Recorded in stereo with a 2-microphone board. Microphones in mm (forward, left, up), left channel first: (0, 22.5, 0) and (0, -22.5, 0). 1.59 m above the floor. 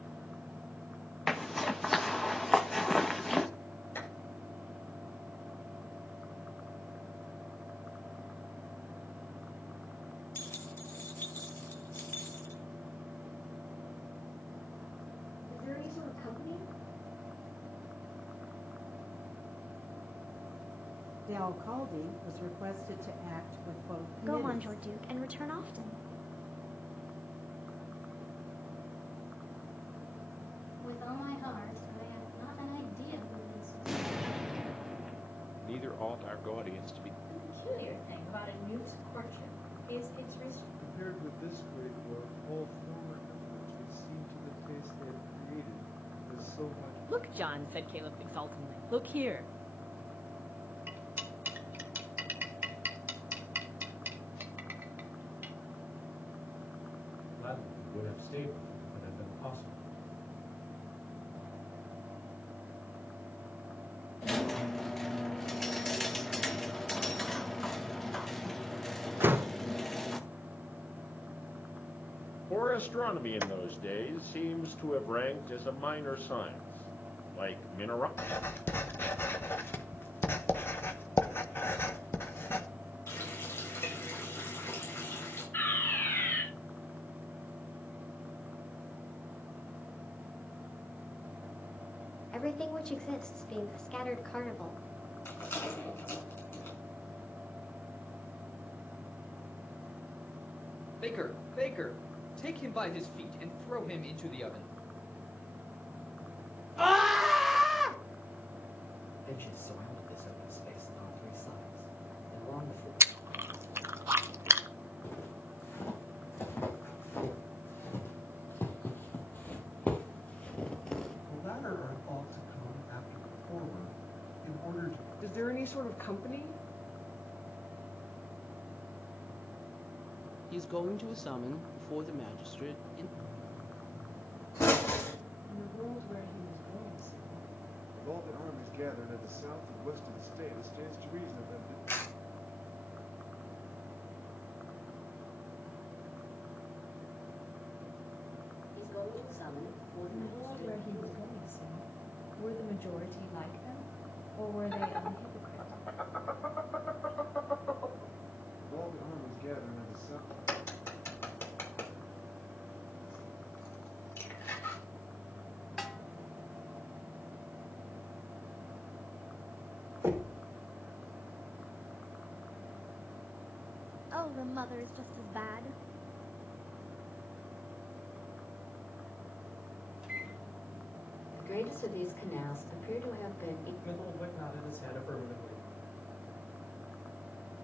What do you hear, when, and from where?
1.3 s a zipper: 5° left (ahead or behind), 1.0 m
4.0 s a clap: 70° left (ahead or behind), 7.5 m
10.3 s keys jangling: 60° left (ahead or behind), 1.6 m
15.5 s a woman speaking: 85° left, 4 m
21.3 s a woman speaking: 80° right, 1.2 m
24.3 s a woman speaking: 35° right (ahead or behind), 1.3 m
30.8 s a woman speaking: 80° left, 6 m
33.9 s an explosion: 10° right (ahead or behind), 1.1 m
35.6 s a man speaking: 20° left (ahead or behind), 0.7 m
37.3 s a woman speaking: 75° left (ahead or behind), 7.5 m
40.8 s a man speaking: 60° left (ahead or behind), 1.3 m
47.1 s a woman speaking: 40° right (ahead or behind), 0.6 m
50.9 s cutlery clinking: 55° right (ahead or behind), 1.4 m
57.4 s a man speaking: 65° left (ahead or behind), 6.5 m
64.2 s a squeak: 10° left (ahead or behind), 1.1 m
69.2 s a door slam: 55° right (ahead or behind), 0.6 m
72.5 s a man speaking: 45° left (ahead or behind), 1.2 m
78.2 s writing: 60° left (ahead or behind), 1.1 m
83.1 s a running tap: 80° left, 5 m
85.5 s a fire alarm: 65° left (ahead or behind), 6 m
92.3 s a woman speaking: 20° left (ahead or behind), 1.6 m
95.2 s a rattle: 65° left (ahead or behind), 5.5 m
101.0 s a man speaking: 20° left (ahead or behind), 1.4 m
106.8 s a scream: 5° right (ahead or behind), 2.5 m
109.2 s a man speaking: 65° left (ahead or behind), 6 m
113.0 s chewing: 75° right (ahead or behind), 0.7 m
115.0 s footsteps: 75° left (ahead or behind), 7 m; by 121.2 s 15° left (ahead or behind), 2 m
121.3 s a man speaking: 80° left, 9.5 m
125.2 s a woman speaking: 55° left (ahead or behind), 1.8 m
130.5 s a woman speaking: 15° left (ahead or behind), 0.6 m
133.2 s a pop: 80° left, 4 m
135.5 s a woman speaking: 75° left (ahead or behind), 5 m
137.9 s a man speaking: 70° right (ahead or behind), 1.9 m
141.9 s a camera shutter: 80° left, 5.5 m
148.8 s a woman speaking: 85° left, 9 m
150.1 s a woman speaking: 60° left (ahead or behind), 2 m
154.7 s laughter: 30° left (ahead or behind), 3 m
158.6 s a man speaking: 85° left, 2.5 m
160.3 s a crack: 65° left (ahead or behind), 2.5 m
165.8 s a snare drum: 5° left (ahead or behind), 2 m
170.0 s knocking: 75° right (ahead or behind), 3 m
174.1 s a woman speaking: 45° right (ahead or behind), 0.6 m
180.0 s a microwave: 20° right (ahead or behind), 3.5 m
181.4 s a woman speaking: 70° left (ahead or behind), 5.5 m
183.8 s a man speaking: 60° left (ahead or behind), 6.5 m